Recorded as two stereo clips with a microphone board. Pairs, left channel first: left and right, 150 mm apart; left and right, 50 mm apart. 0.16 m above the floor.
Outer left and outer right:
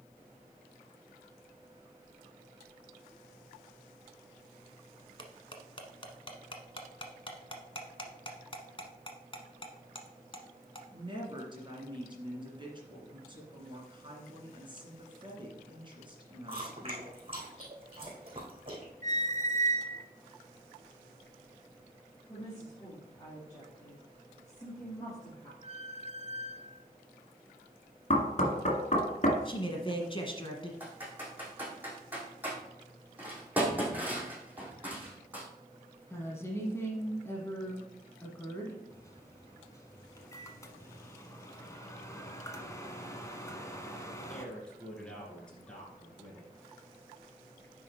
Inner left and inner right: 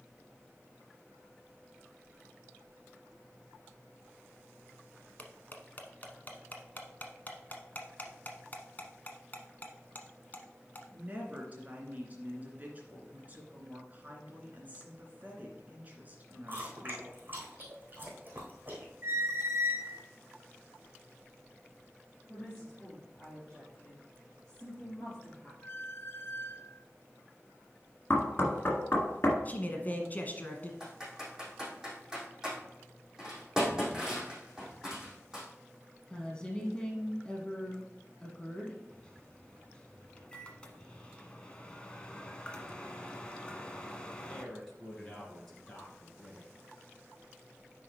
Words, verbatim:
Never did I meet an individual who took a more kindly and sympathetic interest in our school. For Missus Booth, I objected. Something must have happened. She made a vague gesture of defeat. Has anything ever occurred? Air exploded outwards and docked with women.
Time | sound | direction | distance
5.2 | cutlery clinking | 35° left (ahead or behind) | 1.0 m
10.9 | a woman speaking | 30° right (ahead or behind) | 2.5 m
16.5 | chewing | 35° right (ahead or behind) | 3.5 m
19.0 | a squeak | 55° right (ahead or behind) | 1.2 m
22.3 | a woman speaking | 20° left (ahead or behind) | 3 m
25.6 | a squeak | 55° left (ahead or behind) | 0.7 m
28.1 | knocking | 50° left (ahead or behind) | 1.6 m
29.4 | a man speaking | 35° left (ahead or behind) | 1.3 m
30.8 | typing on a keyboard | 10° right (ahead or behind) | 4 m
36.1 | a woman speaking | 15° left (ahead or behind) | 1.1 m
38.9 | a microwave | 20° left (ahead or behind) | 1.1 m
44.3 | a man speaking | 5° left (ahead or behind) | 1.9 m